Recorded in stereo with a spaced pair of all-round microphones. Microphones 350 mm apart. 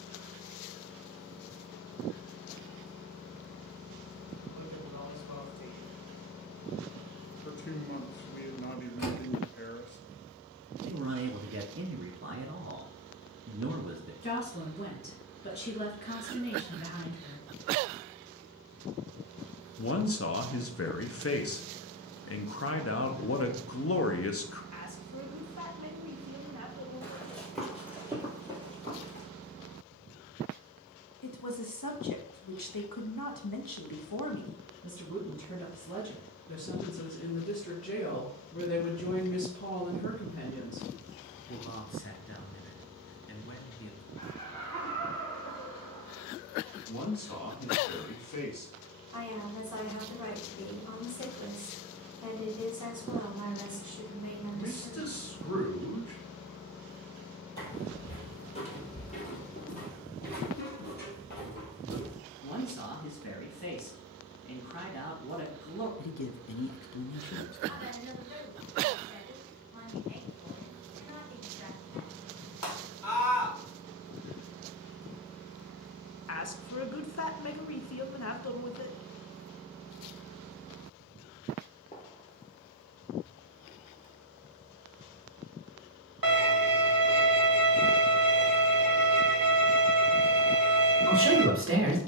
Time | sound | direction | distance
4.5 | a man speaking | 65° left (ahead or behind) | 1.1 m
7.5 | a man speaking | 30° left (ahead or behind) | 0.6 m
9.0 | a door slam | 65° left (ahead or behind) | 1.5 m
10.8 | a man speaking | 40° right (ahead or behind) | 0.6 m
14.2 | a woman speaking | 30° left (ahead or behind) | 1.7 m
19.8 | a man speaking | 40° left (ahead or behind) | 0.6 m
24.7 | a woman speaking | 50° right (ahead or behind) | 1.2 m
27.0 | running footsteps | 5° left (ahead or behind) | 1.9 m
31.2 | a woman speaking | 65° left (ahead or behind) | 0.9 m
34.8 | a woman speaking | 35° left (ahead or behind) | 1.7 m
36.5 | a woman speaking | 40° left (ahead or behind) | 2.5 m
41.5 | a man speaking | 35° left (ahead or behind) | 0.8 m
44.2 | laughter | 65° left (ahead or behind) | 3 m
46.9 | a man speaking | 65° left (ahead or behind) | 1.3 m
49.1 | a woman speaking | 55° left (ahead or behind) | 2.5 m
54.5 | a man speaking | 40° left (ahead or behind) | 1.5 m
57.6 | footsteps | 10° left (ahead or behind) | 1.9 m
62.4 | a man speaking | 40° left (ahead or behind) | 2.5 m
66.0 | a man speaking | 65° left (ahead or behind) | 0.6 m
67.7 | a woman speaking | 45° left (ahead or behind) | 3 m
72.6 | a scream | 65° left (ahead or behind) | 2.5 m
76.3 | a woman speaking | 45° left (ahead or behind) | 0.6 m
81.9 | a gunshot | 20° left (ahead or behind) | 0.8 m
86.2 | a violin | 75° right (ahead or behind) | 1.1 m
91.1 | a man speaking | 35° right (ahead or behind) | 1.4 m